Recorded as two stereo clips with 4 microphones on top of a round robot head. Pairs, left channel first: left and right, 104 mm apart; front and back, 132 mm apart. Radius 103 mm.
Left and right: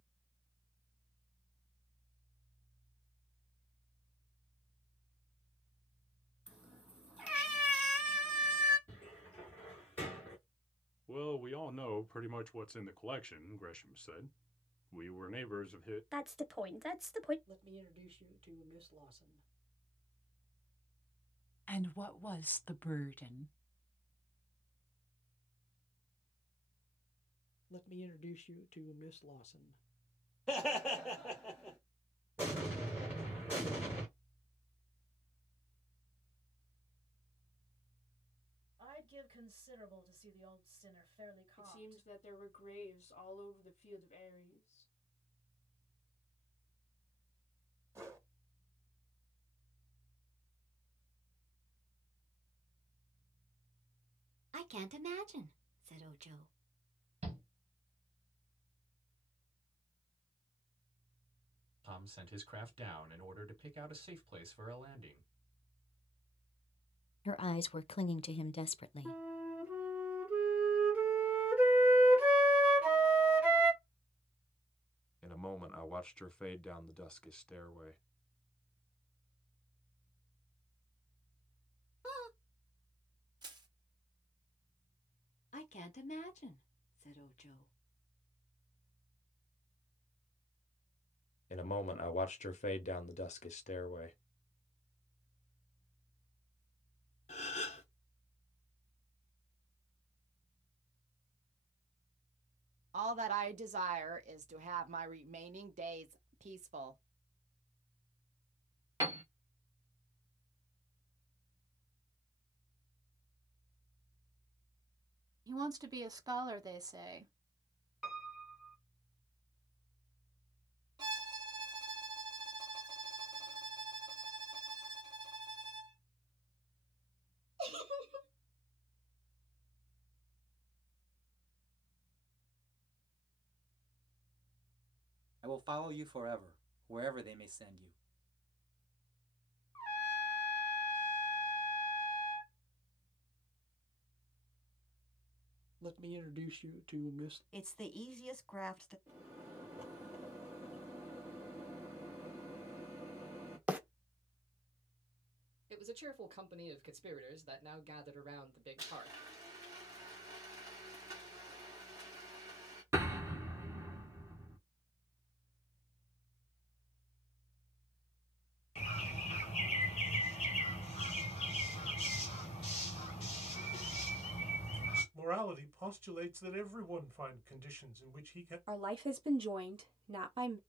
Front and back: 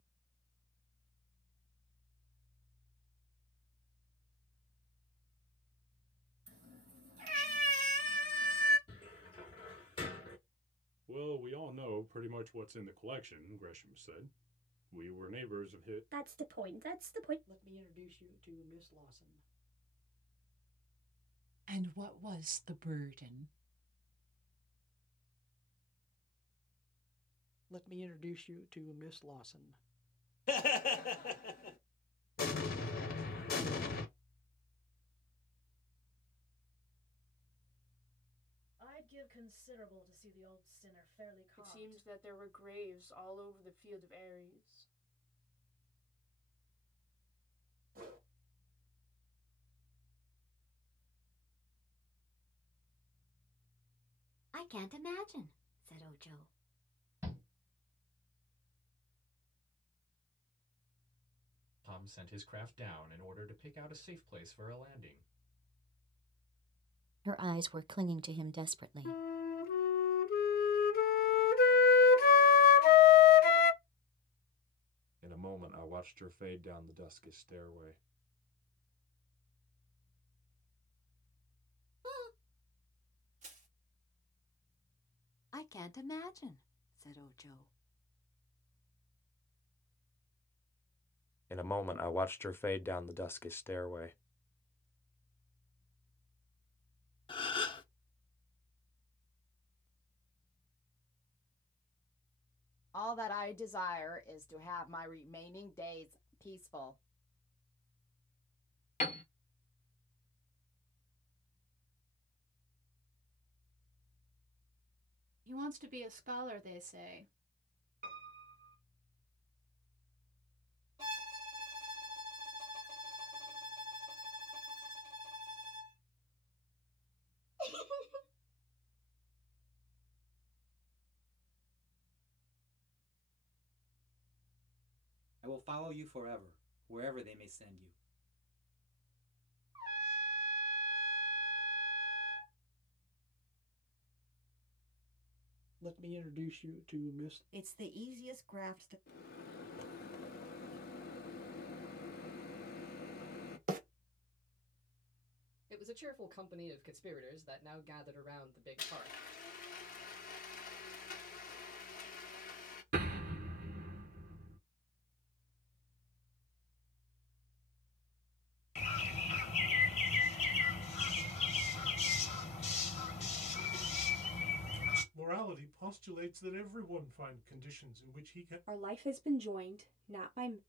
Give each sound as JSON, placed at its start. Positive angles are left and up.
{"t": 6.5, "sound": "a cat meowing", "azimuth_deg": -170, "distance_m": 1.8}
{"t": 8.9, "sound": "a cupboard door", "azimuth_deg": 15, "distance_m": 1.1}
{"t": 11.1, "sound": "a man speaking", "azimuth_deg": 170, "distance_m": 0.6}
{"t": 16.1, "sound": "a woman speaking", "azimuth_deg": -175, "distance_m": 0.9}
{"t": 17.5, "sound": "a man speaking", "azimuth_deg": -120, "distance_m": 1.7}
{"t": 21.7, "sound": "a woman speaking", "azimuth_deg": 165, "distance_m": 0.8}
{"t": 27.7, "sound": "a man speaking", "azimuth_deg": 85, "distance_m": 0.5}
{"t": 30.5, "sound": "laughter", "azimuth_deg": 5, "distance_m": 0.9}
{"t": 32.4, "sound": "an explosion", "azimuth_deg": -10, "distance_m": 1.0}
{"t": 38.8, "sound": "a woman speaking", "azimuth_deg": -120, "distance_m": 1.8}
{"t": 41.6, "sound": "a woman speaking", "azimuth_deg": 80, "distance_m": 0.8}
{"t": 48.0, "sound": "a whoosh", "azimuth_deg": -155, "distance_m": 1.7}
{"t": 54.5, "sound": "a woman speaking", "azimuth_deg": -80, "distance_m": 0.9}
{"t": 57.2, "sound": "a shout", "azimuth_deg": -105, "distance_m": 1.4}
{"t": 61.8, "sound": "a man speaking", "azimuth_deg": -120, "distance_m": 1.9}
{"t": 67.2, "sound": "a woman speaking", "azimuth_deg": 125, "distance_m": 0.5}
{"t": 69.0, "sound": "a flute", "azimuth_deg": -10, "distance_m": 0.5}
{"t": 75.2, "sound": "a man speaking", "azimuth_deg": 175, "distance_m": 1.1}
{"t": 82.0, "sound": "a squeak", "azimuth_deg": -160, "distance_m": 1.3}
{"t": 83.4, "sound": "crushing", "azimuth_deg": -140, "distance_m": 1.3}
{"t": 85.5, "sound": "a woman speaking", "azimuth_deg": 60, "distance_m": 0.6}
{"t": 91.5, "sound": "a man speaking", "azimuth_deg": 70, "distance_m": 0.7}
{"t": 97.3, "sound": "a gasp", "azimuth_deg": 55, "distance_m": 0.7}
{"t": 102.9, "sound": "a woman speaking", "azimuth_deg": -75, "distance_m": 0.6}
{"t": 109.0, "sound": "a piano", "azimuth_deg": -25, "distance_m": 0.6}
{"t": 115.5, "sound": "a woman speaking", "azimuth_deg": -145, "distance_m": 1.0}
{"t": 118.0, "sound": "a piano", "azimuth_deg": -175, "distance_m": 1.5}
{"t": 121.0, "sound": "a violin", "azimuth_deg": -115, "distance_m": 0.7}
{"t": 127.6, "sound": "a giggle", "azimuth_deg": -100, "distance_m": 1.0}
{"t": 135.4, "sound": "a man speaking", "azimuth_deg": -135, "distance_m": 1.0}
{"t": 139.8, "sound": "a trumpet", "azimuth_deg": 145, "distance_m": 0.9}
{"t": 145.8, "sound": "a man speaking", "azimuth_deg": -125, "distance_m": 1.0}
{"t": 147.5, "sound": "a woman speaking", "azimuth_deg": 175, "distance_m": 1.0}
{"t": 149.1, "sound": "a microwave", "azimuth_deg": -10, "distance_m": 0.7}
{"t": 153.7, "sound": "a bird", "azimuth_deg": -165, "distance_m": 0.8}
{"t": 155.7, "sound": "a man speaking", "azimuth_deg": -115, "distance_m": 1.3}
{"t": 158.8, "sound": "a blender", "azimuth_deg": -25, "distance_m": 0.8}
{"t": 162.9, "sound": "an explosion", "azimuth_deg": -155, "distance_m": 1.0}
{"t": 168.8, "sound": "a bird", "azimuth_deg": 30, "distance_m": 0.9}
{"t": 175.1, "sound": "a man speaking", "azimuth_deg": -155, "distance_m": 1.6}
{"t": 178.7, "sound": "a woman speaking", "azimuth_deg": -125, "distance_m": 0.9}